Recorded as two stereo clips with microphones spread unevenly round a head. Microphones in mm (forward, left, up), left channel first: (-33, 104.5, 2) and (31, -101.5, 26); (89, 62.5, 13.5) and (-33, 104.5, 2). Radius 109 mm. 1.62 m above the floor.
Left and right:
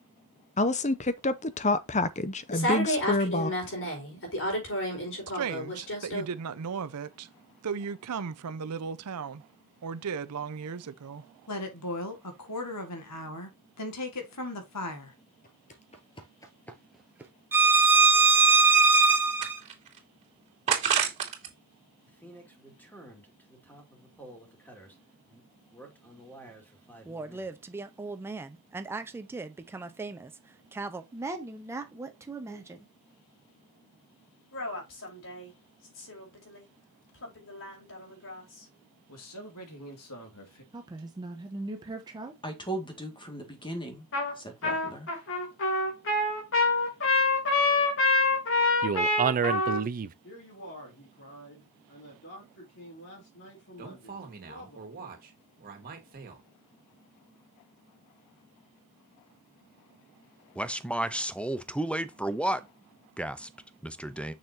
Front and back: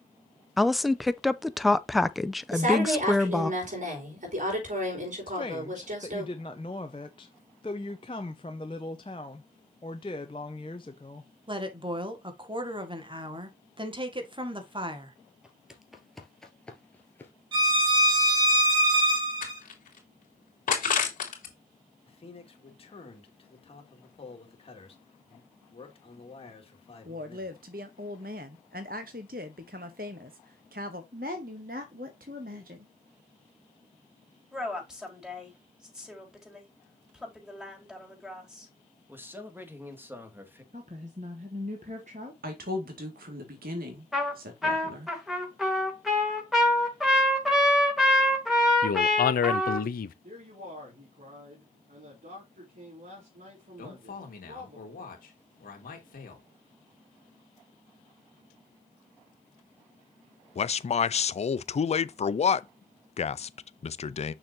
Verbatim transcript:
Allison picked up the top package, a big square box. The Saturday afternoon matinee at the auditorium in Chicago Strange was just that you did not know of it, though you come from the little town, or did long years ago. Let it boil a quarter of an hour, then take it from the fire. Phoenix returned to the top of the pole with the cutters and worked on the wires for five Ward minutes. lived to be an old man and actually did become a famous cavalry. Men knew not what to imagine. Grow up someday, said Cyril bitterly, plumping the lamb down on the grass. Was celebrating in song her fic- Papa has not had a new pair of trousers. I told the Duke from the beginning, said Butler. You will honor and believe. Here you are, he cried, and the doctor came last night from Don't London. Follow me now, or watch, or I might fail. Bless my soul, too late for what? Gasped Mister Dane.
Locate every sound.
0.6 s a woman speaking: 65° left, 0.5 m
2.5 s a woman speaking: 140° left, 5 m
5.3 s a woman speaking: 85° right, 0.8 m
11.5 s a woman speaking: 110° left, 1.9 m
15.4 s footsteps: 75° left, 1.9 m; by 17.3 s 35° right, 1.6 m
17.5 s a violin: 145° right, 1.5 m
19.4 s crushing: 15° right, 3 m
22.1 s a man speaking: 25° left, 2.5 m
27.1 s a woman speaking: 155° right, 0.8 m
31.1 s a woman speaking: 150° right, 1.5 m
34.5 s a woman speaking: 75° left, 4.5 m
39.1 s a man speaking: 85° left, 2.5 m
40.7 s a woman speaking: 140° right, 1.0 m
42.4 s a woman speaking: 175° left, 2 m
44.1 s a trumpet: 75° left, 3 m
48.8 s a man speaking: 20° right, 0.6 m
50.2 s a man speaking: 145° left, 3.5 m
53.8 s a man speaking: 25° right, 2.5 m
60.5 s a man speaking: 20° left, 0.6 m